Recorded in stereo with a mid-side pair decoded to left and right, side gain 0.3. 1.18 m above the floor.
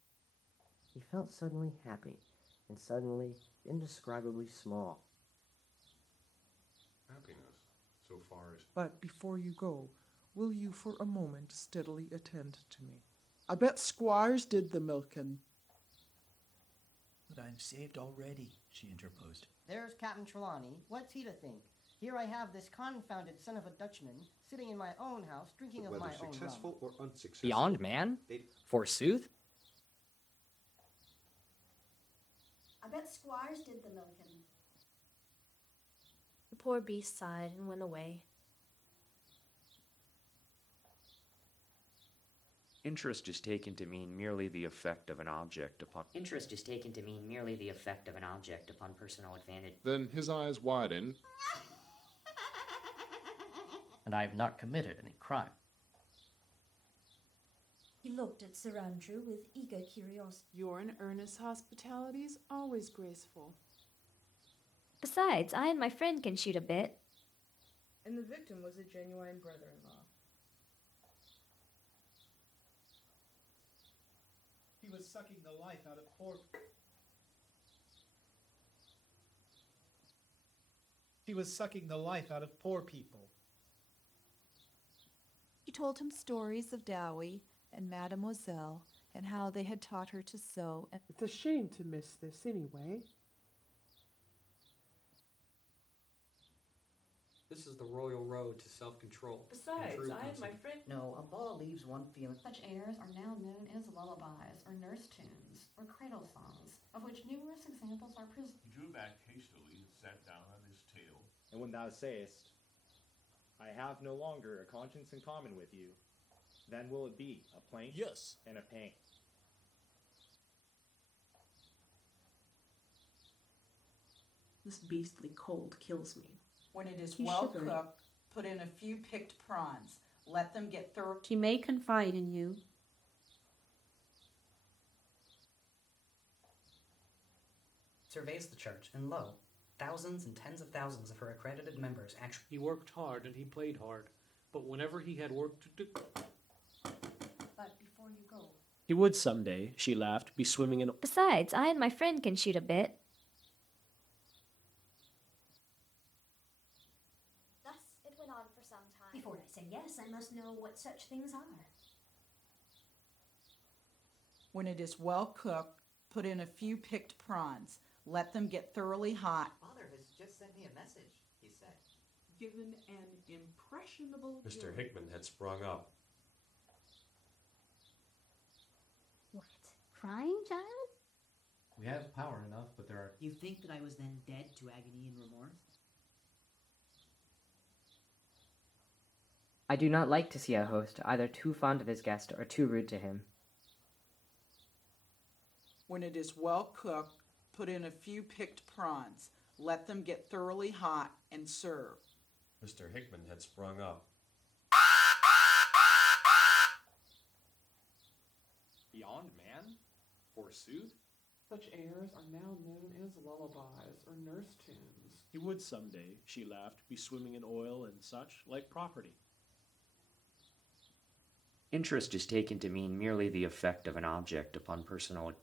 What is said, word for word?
He felt suddenly happy and suddenly indescribably small. Happiness, so far as... But before you go, will you for a moment steadily attend to me? I bet Squires did the milking. But I'm saved already, she interposed. There's Captain Trelawney. What's he to think? Here I have this confounded son of a Dutchman sitting in my own house, drinking of my own rum. Whether successful or unsuccessful. Beyond man? Forsooth? I bet Squires did the milking. The poor beast sighed and went away. Interest is taken to mean merely the effect of an object upon... Interest is taken to mean merely the effect of an object upon personal advantage. Then his eyes widen. And I have not committed any crime. He looked at Sir Andrew with eager curiosity. Your and earnest hospitality is always graceful. Besides, I and my friend can shoot a bit. And the victim was a genuine brother-in-law. He was sucking the life out of poor... He was sucking the life out of poor people. He told him stories of Dowie and Mademoiselle and how they had taught her to sew. And it's a shame to miss this anyway. This is the royal road to self-control. Besides, I and my friend... No, a ball leaves one feeling. Such airs are now known as lullabies, or nurse tunes, or cradle songs, of which numerous examples are preserved. He drew back hastily and sat down on his tail. And when thou sayest, I have no longer a conscience in common with you, then will it be a plaint yes. and a pain. This beastly cold kills me. When it is he well shivered. cooked, put in a few picked prawns. Let them get thorough. She may confide in you. Surveys the church, and lo, thousands and tens of thousands of her accredited members actually... He worked hard and he played hard, but whenever he had work to do... But before you go... He would someday, she laughed, be swimming in... Besides, I and my friend can shoot a bit. Before I say yes, I must know what such things are. When it is well cooked, put in a few picked prawns. Let them get thoroughly hot. Father has just sent me a message, he said. Given an impressionable... Mister Hickman had sprung up. What? Crying, child? We have power enough, but there are... You think that I was then dead to agony and remorse? I do not like to see a host either too fond of his guest or too rude to him. When it is well cooked, put in a few picked prawns. Let them get thoroughly hot and serve. Mister Hickman had sprung up. Beyond man? Forsooth? Such airs are now known as lullabies or nurse tunes. He would someday, she laughed, be swimming in oil and such, like property. Interest is taken to mean merely the effect of an object upon personal...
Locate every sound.
0.9 s a man speaking: 55° left, 0.6 m
7.1 s a man speaking: 65° left, 2.5 m
8.8 s a woman speaking: 45° right, 0.8 m
13.5 s a woman speaking: 10° right, 0.7 m
17.3 s a man speaking: 45° right, 1.3 m
19.7 s a man speaking: 35° left, 1.7 m
25.8 s a man speaking: 60° right, 1.2 m
27.4 s a man speaking: 20° left, 0.6 m
32.8 s a woman speaking: 65° left, 3.5 m
36.5 s a woman speaking: 15° left, 1.1 m
42.8 s a man speaking: 15° left, 0.8 m
46.1 s a man speaking: 60° left, 1.8 m
49.8 s a man speaking: 60° right, 0.7 m
51.2 s laughter: 55° left, 3 m
54.1 s a man speaking: 5° left, 1.2 m
58.0 s a woman speaking: 65° right, 1.8 m
60.5 s a woman speaking: 55° right, 1.2 m
65.0 s a woman speaking: 65° left, 0.6 m
68.0 s a woman speaking: 45° left, 1.7 m
74.8 s a man speaking: 55° left, 2 m
76.5 s tapping: 70° left, 2 m
81.3 s a man speaking: 40° right, 1.2 m
85.7 s a woman speaking: 10° left, 0.7 m
91.1 s a woman speaking: 5° right, 0.9 m
97.5 s a man speaking: 65° left, 2.5 m
99.5 s a woman speaking: 70° left, 3 m
100.9 s a man speaking: 65° left, 2.5 m
102.4 s a woman speaking: 65° left, 3.5 m
108.6 s a man speaking: 70° left, 3.5 m
111.5 s a man speaking: 60° left, 0.9 m
117.9 s a man speaking: 5° left, 1.1 m
124.7 s a woman speaking: 55° left, 3 m
126.7 s a woman speaking: 70° left, 3.5 m
131.2 s a woman speaking: 50° right, 0.9 m
138.1 s a man speaking: 65° left, 2.5 m
142.5 s a man speaking: 65° right, 1.4 m
145.9 s knocking: 65° right, 1.9 m
147.6 s a woman speaking: 65° left, 3.5 m
148.9 s a man speaking: 40° right, 0.7 m
151.0 s a woman speaking: 40° right, 0.5 m
157.6 s a woman speaking: 65° left, 3 m
159.1 s a woman speaking: 65° left, 3 m
164.5 s a woman speaking: 70° right, 0.9 m
169.6 s a man speaking: 70° left, 3 m
172.3 s a woman speaking: 55° left, 2.5 m
174.4 s a man speaking: 65° left, 2.5 m
179.3 s a woman speaking: 50° left, 0.6 m
181.8 s a man speaking: 55° left, 2.5 m
183.2 s a man speaking: 60° left, 3 m
189.7 s a man speaking: 20° left, 0.8 m
195.9 s a woman speaking: 50° left, 1.4 m
202.6 s a man speaking: 60° left, 2.5 m
204.7 s an alarm: 65° left, 1.9 m
208.9 s a man speaking: 60° left, 1.7 m
211.5 s a woman speaking: 60° left, 2.5 m
215.3 s a man speaking: 60° left, 1.2 m
221.7 s a man speaking: 45° right, 0.9 m